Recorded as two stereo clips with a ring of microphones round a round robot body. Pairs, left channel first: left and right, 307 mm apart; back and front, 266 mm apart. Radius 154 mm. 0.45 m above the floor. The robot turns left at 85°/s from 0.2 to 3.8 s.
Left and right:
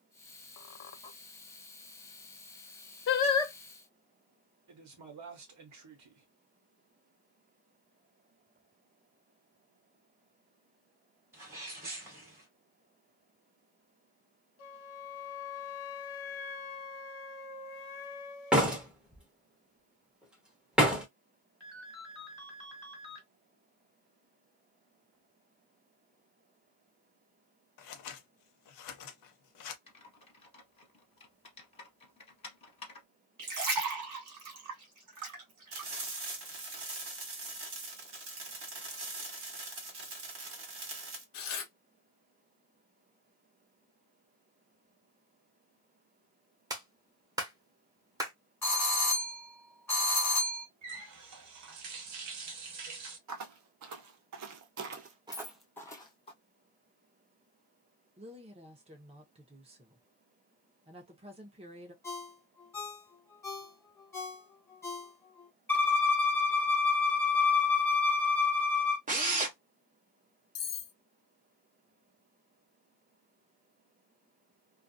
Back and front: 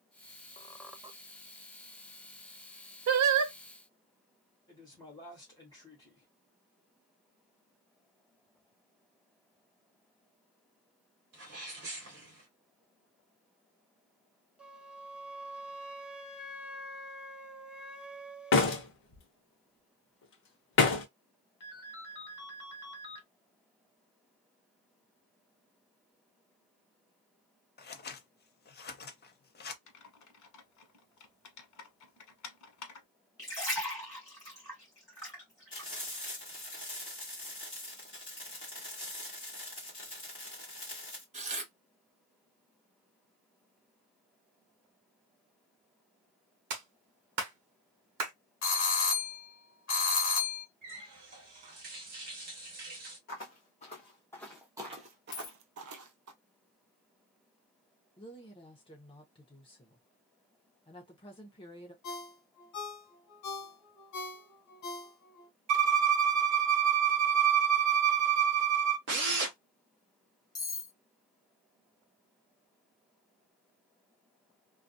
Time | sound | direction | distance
0.6 | a squeak | 115° left | 0.7 m
3.1 | singing | 40° left | 0.5 m
4.7 | a man speaking | 105° right | 1.2 m
11.3 | a sneeze | 10° right | 1.7 m
14.6 | a flute | 85° left | 0.6 m
18.5 | a door slam | 175° right | 0.8 m
21.6 | a ringtone | 170° left | 1.6 m
27.8 | scissors | 125° left | 0.6 m
29.9 | typing on a keyboard | 160° left | 1.1 m
33.4 | a splash | 100° right | 1.8 m
35.7 | frying | 115° right | 1.7 m
41.3 | tearing paper | 65° left | 1.0 m
46.7 | a clap | 15° right | 1.1 m
48.6 | a doorbell | 170° left | 1.7 m
50.8 | a running tap | 60° right | 0.9 m
53.3 | footsteps | 120° right | 1.0 m
55.3 | a dropped coin | 170° left | 1.2 m
58.2 | a woman speaking | 135° right | 0.8 m
62.0 | a ringtone | 170° left | 1.6 m
65.7 | a violin | 5° left | 0.8 m
69.1 | a drill | 35° right | 1.0 m
70.5 | cutlery clinking | 105° left | 0.5 m